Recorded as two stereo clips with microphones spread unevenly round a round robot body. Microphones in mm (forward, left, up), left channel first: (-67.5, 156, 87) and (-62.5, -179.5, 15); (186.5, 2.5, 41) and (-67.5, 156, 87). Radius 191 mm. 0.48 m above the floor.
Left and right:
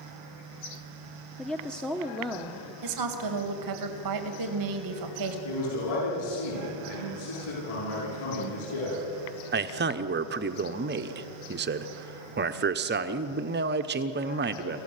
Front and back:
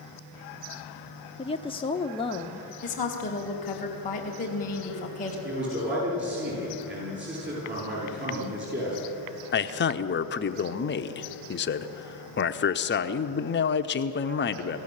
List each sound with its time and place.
1.4 s a woman speaking: 20° right, 1.1 m
2.8 s a woman speaking: 95° right, 3 m
5.5 s a man speaking: 95° left, 10 m
9.5 s a man speaking: 55° right, 0.9 m